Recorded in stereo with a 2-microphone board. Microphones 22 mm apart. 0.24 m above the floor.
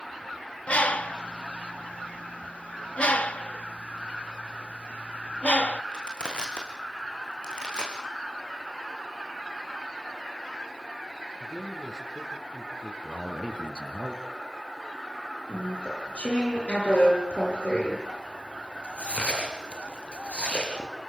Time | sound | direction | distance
0.7 | a bird | 80° left | 0.6 m
5.9 | crushing | 45° left (ahead or behind) | 5 m
11.4 | a man speaking | 15° right (ahead or behind) | 5 m
13.0 | a man speaking | 55° right (ahead or behind) | 3 m
15.5 | chewing | 65° left (ahead or behind) | 5 m